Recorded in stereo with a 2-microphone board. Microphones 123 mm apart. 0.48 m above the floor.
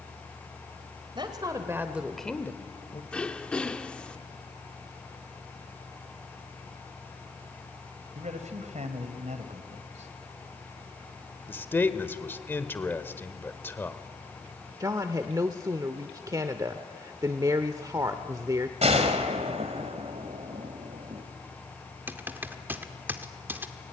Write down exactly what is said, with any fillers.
That's not a bad little kingdom. You had a few family medical bills. The statements was interesting but tough. John had no sooner reached Canada than Mary's heart was there too.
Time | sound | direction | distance
1.1 | a woman speaking | 40° right (ahead or behind) | 2 m
3.1 | throat clearing | 10° left (ahead or behind) | 1.3 m
8.2 | a man speaking | 65° right (ahead or behind) | 2.5 m
11.5 | a man speaking | 15° left (ahead or behind) | 1.6 m
14.8 | a woman speaking | 30° right (ahead or behind) | 1.1 m
18.8 | a gunshot | 55° right (ahead or behind) | 2 m
22.1 | typing on a keyboard | 15° right (ahead or behind) | 1.5 m